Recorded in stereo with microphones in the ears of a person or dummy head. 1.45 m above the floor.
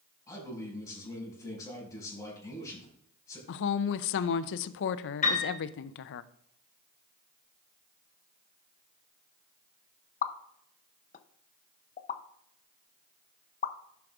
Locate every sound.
0.3 s a man speaking: 20° left (ahead or behind), 5.5 m
3.5 s a woman speaking: 60° left (ahead or behind), 0.6 m
5.2 s a piano: 45° left (ahead or behind), 3 m
10.2 s a pop: 40° left (ahead or behind), 0.7 m